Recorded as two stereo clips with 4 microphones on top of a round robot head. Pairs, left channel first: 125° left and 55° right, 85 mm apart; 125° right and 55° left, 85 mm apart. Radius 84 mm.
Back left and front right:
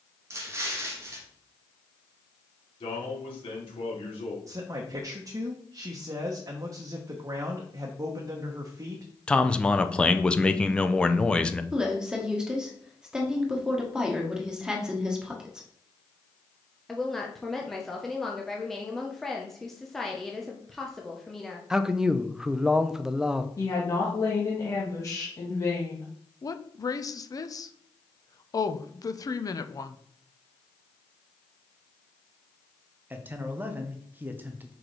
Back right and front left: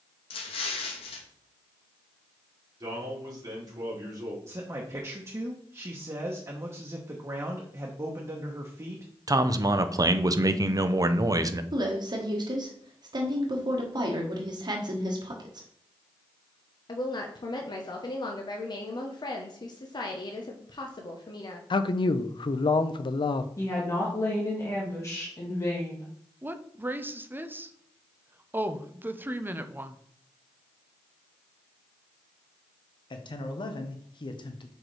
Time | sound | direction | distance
0.3 | an explosion | 115° right | 1.0 m
2.8 | a man speaking | 105° left | 3 m
4.5 | a man speaking | straight ahead | 0.8 m
9.3 | a man speaking | 50° left | 0.7 m
11.7 | a woman speaking | 25° left | 1.2 m
16.9 | a woman speaking | 150° right | 0.9 m
21.7 | a man speaking | 140° right | 0.5 m
23.6 | a woman speaking | straight behind | 1.4 m
26.4 | a woman speaking | 110° left | 0.7 m
33.1 | a man speaking | 120° right | 0.9 m